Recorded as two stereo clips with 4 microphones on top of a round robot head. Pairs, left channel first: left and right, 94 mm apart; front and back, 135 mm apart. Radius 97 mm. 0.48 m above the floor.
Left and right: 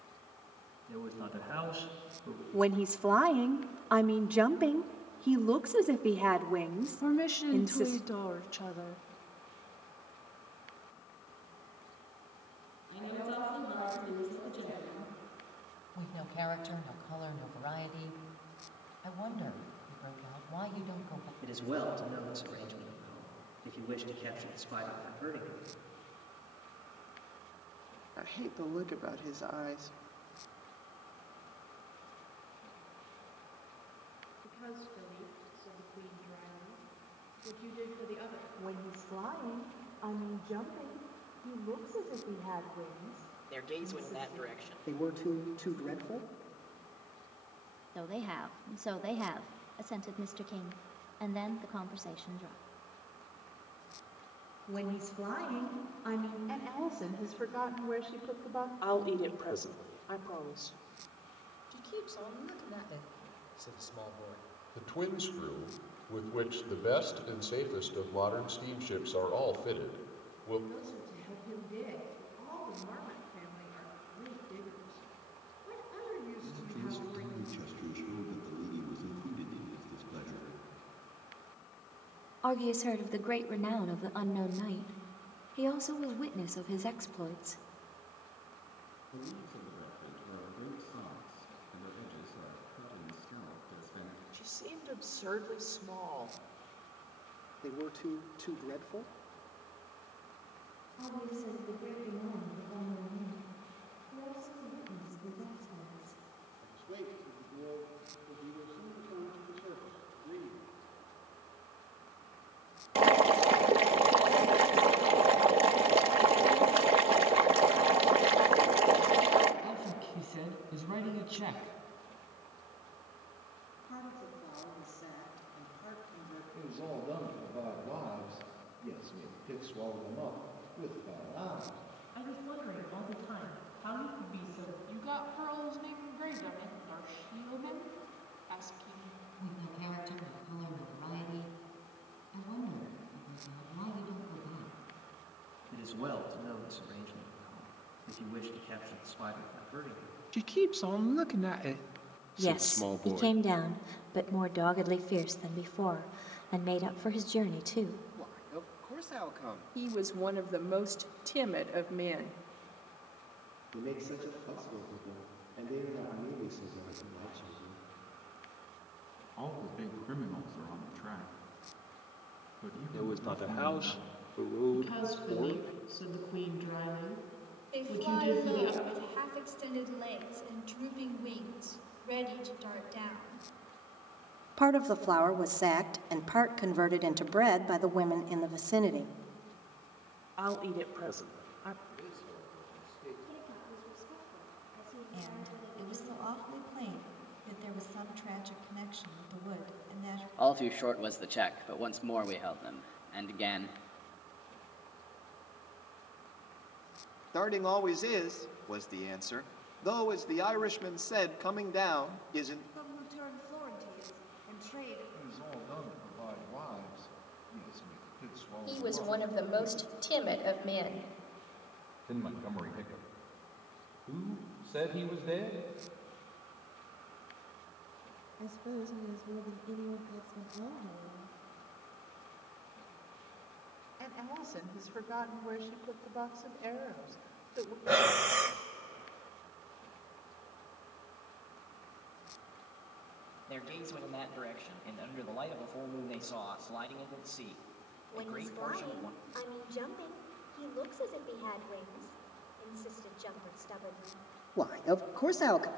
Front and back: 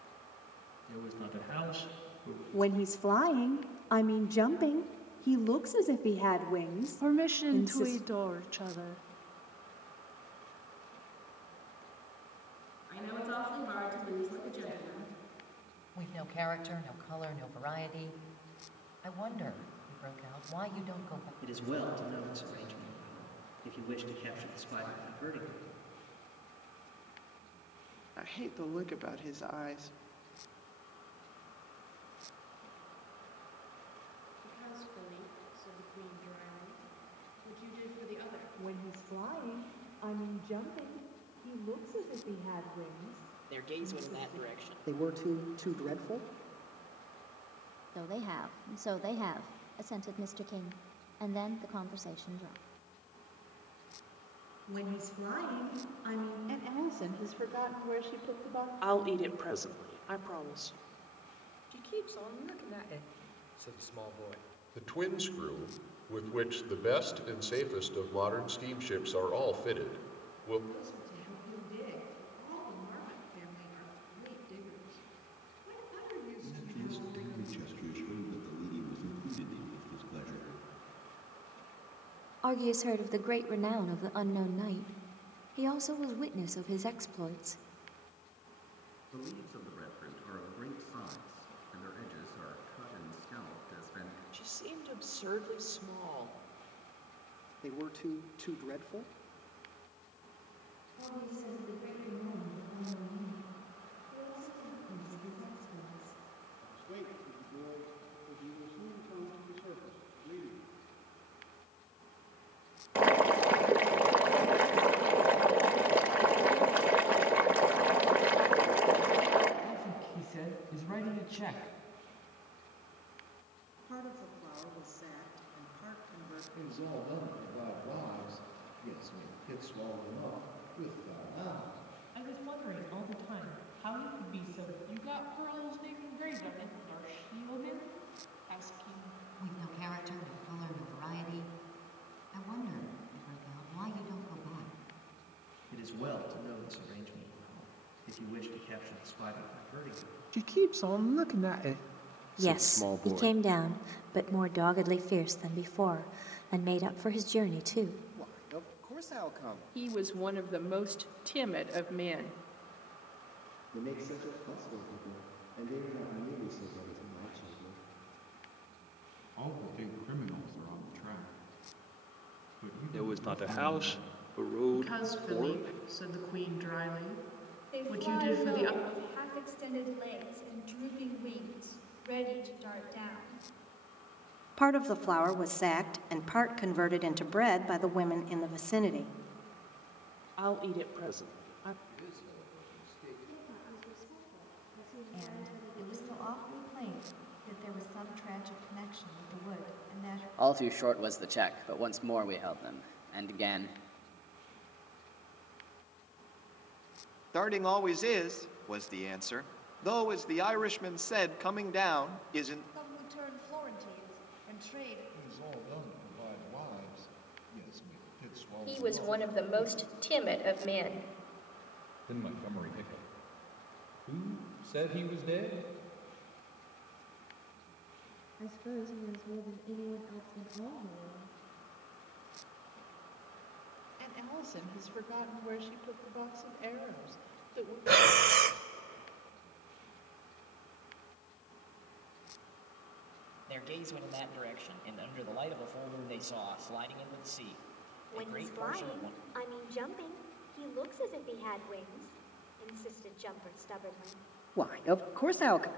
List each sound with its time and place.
0.9 s a man speaking: 150° right, 4 m
2.5 s a woman speaking: 35° right, 0.8 m
7.0 s a woman speaking: 120° left, 0.9 m
12.9 s a woman speaking: 85° left, 7 m
15.9 s a woman speaking: 85° left, 3 m
21.4 s a man speaking: 135° right, 8 m
28.2 s a woman speaking: 90° right, 0.9 m
34.4 s a woman speaking: 155° left, 7.5 m
38.6 s a woman speaking: 145° right, 2.0 m
43.5 s a man speaking: 170° left, 1.9 m
44.9 s a man speaking: 135° left, 1.5 m
48.0 s a woman speaking: 160° right, 0.8 m
54.7 s a woman speaking: 170° left, 6.5 m
56.5 s a woman speaking: 175° right, 1.4 m
58.8 s a woman speaking: 90° left, 1.6 m
61.7 s a man speaking: 75° left, 2.0 m
64.8 s a man speaking: 90° left, 2.5 m
70.7 s a woman speaking: 160° left, 8 m
76.4 s a man speaking: 130° right, 4.5 m
82.4 s a woman speaking: 135° left, 1.2 m
89.1 s a man speaking: 85° left, 5.5 m
94.3 s a woman speaking: 140° right, 2 m
97.6 s a man speaking: 80° left, 1.0 m
101.0 s a woman speaking: 160° left, 9.5 m
106.6 s a man speaking: 125° right, 6 m
113.0 s boiling: 100° right, 1.0 m
119.6 s a man speaking: 90° right, 3.5 m
123.9 s a woman speaking: 120° left, 6 m
126.5 s a man speaking: 170° right, 9 m
132.2 s a woman speaking: 135° left, 4.5 m
134.9 s a woman speaking: 130° right, 5 m
139.4 s a woman speaking: 90° left, 6.5 m
145.7 s a man speaking: 150° right, 3.5 m
150.3 s a man speaking: straight behind, 0.7 m
152.4 s a woman speaking: 125° left, 1.0 m
158.2 s a man speaking: 150° right, 1.2 m
159.8 s a woman speaking: 105° right, 0.9 m
163.7 s a man speaking: 125° right, 5.5 m
169.4 s a man speaking: 170° left, 4 m
172.9 s a man speaking: 95° left, 1.1 m
174.7 s a woman speaking: 90° left, 6 m
177.7 s a woman speaking: 100° right, 3.5 m
184.6 s a woman speaking: 80° right, 0.9 m
190.4 s a woman speaking: 140° right, 1.2 m
191.9 s a man speaking: 165° left, 8 m
193.2 s a woman speaking: 130° right, 6 m
195.1 s a woman speaking: 95° right, 3.5 m
200.4 s a man speaking: 140° left, 0.8 m
207.3 s a man speaking: 85° left, 0.9 m
212.8 s a woman speaking: 130° left, 4 m
215.1 s a man speaking: 160° left, 3.5 m
218.7 s a woman speaking: 80° left, 2.5 m
222.1 s a man speaking: 165° right, 2.5 m
228.4 s a woman speaking: 85° right, 6.5 m
234.0 s a woman speaking: 145° right, 2 m
237.9 s breathing: 165° right, 0.6 m
243.5 s a man speaking: 150° left, 2.5 m
248.1 s a woman speaking: 80° left, 2 m
254.6 s a man speaking: 75° left, 0.9 m